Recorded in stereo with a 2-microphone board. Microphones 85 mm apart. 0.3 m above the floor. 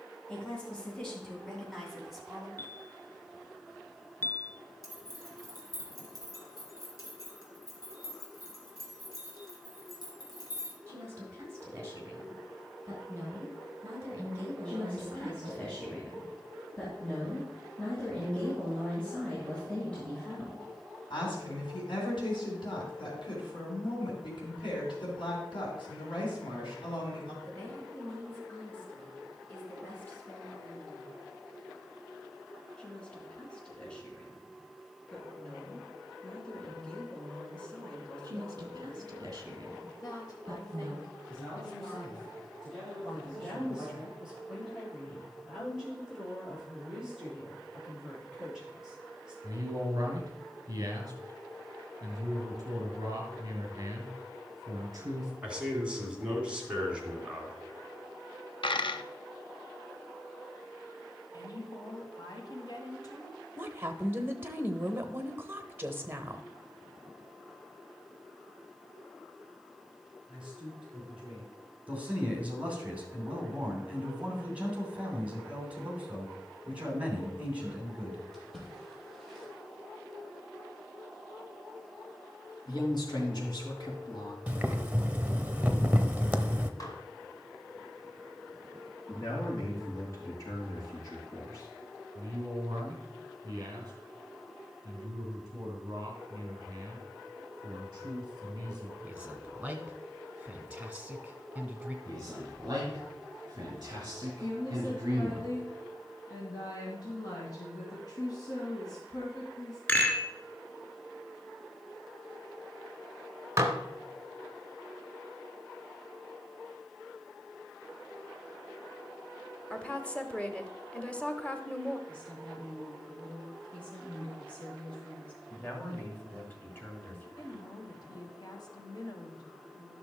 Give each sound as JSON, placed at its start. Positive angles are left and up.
{"t": 0.3, "sound": "a woman speaking", "side_deg": 15, "distance_m": 4.5}
{"t": 2.6, "sound": "a bell", "side_deg": 30, "distance_m": 0.5}
{"t": 4.8, "sound": "keys jangling", "side_deg": 45, "distance_m": 2.5}
{"t": 10.9, "sound": "a woman speaking", "side_deg": -30, "distance_m": 3.5}
{"t": 14.7, "sound": "a woman speaking", "side_deg": 15, "distance_m": 2.5}
{"t": 21.1, "sound": "a woman speaking", "side_deg": 60, "distance_m": 3.0}
{"t": 27.4, "sound": "a woman speaking", "side_deg": 25, "distance_m": 4.5}
{"t": 32.8, "sound": "a woman speaking", "side_deg": 10, "distance_m": 3.0}
{"t": 38.2, "sound": "a woman speaking", "side_deg": -45, "distance_m": 2.5}
{"t": 40.0, "sound": "a woman speaking", "side_deg": 45, "distance_m": 1.3}
{"t": 41.3, "sound": "a man speaking", "side_deg": 5, "distance_m": 5.0}
{"t": 43.0, "sound": "a woman speaking", "side_deg": -5, "distance_m": 5.5}
{"t": 49.4, "sound": "a man speaking", "side_deg": -40, "distance_m": 3.0}
{"t": 55.4, "sound": "a man speaking", "side_deg": -10, "distance_m": 2.5}
{"t": 58.6, "sound": "a dropped coin", "side_deg": 70, "distance_m": 0.5}
{"t": 61.3, "sound": "a woman speaking", "side_deg": 50, "distance_m": 2.0}
{"t": 63.6, "sound": "a woman speaking", "side_deg": -25, "distance_m": 0.9}
{"t": 70.3, "sound": "a man speaking", "side_deg": -10, "distance_m": 4.0}
{"t": 71.9, "sound": "a man speaking", "side_deg": -15, "distance_m": 3.0}
{"t": 78.3, "sound": "a splash", "side_deg": 5, "distance_m": 3.0}
{"t": 82.7, "sound": "a man speaking", "side_deg": 55, "distance_m": 2.5}
{"t": 84.5, "sound": "boiling", "side_deg": -15, "distance_m": 0.7}
{"t": 86.8, "sound": "dishes clattering", "side_deg": 45, "distance_m": 1.5}
{"t": 89.1, "sound": "a man speaking", "side_deg": 40, "distance_m": 5.0}
{"t": 92.2, "sound": "a man speaking", "side_deg": -40, "distance_m": 2.5}
{"t": 99.0, "sound": "a man speaking", "side_deg": -15, "distance_m": 1.1}
{"t": 102.0, "sound": "a man speaking", "side_deg": -45, "distance_m": 5.5}
{"t": 104.4, "sound": "a woman speaking", "side_deg": 50, "distance_m": 3.0}
{"t": 109.9, "sound": "a rattle", "side_deg": 25, "distance_m": 1.7}
{"t": 113.6, "sound": "dishes clattering", "side_deg": -35, "distance_m": 0.9}
{"t": 119.7, "sound": "a woman speaking", "side_deg": 15, "distance_m": 0.9}
{"t": 122.1, "sound": "a woman speaking", "side_deg": 15, "distance_m": 4.0}
{"t": 125.5, "sound": "a man speaking", "side_deg": 25, "distance_m": 2.0}
{"t": 127.4, "sound": "a woman speaking", "side_deg": 55, "distance_m": 1.5}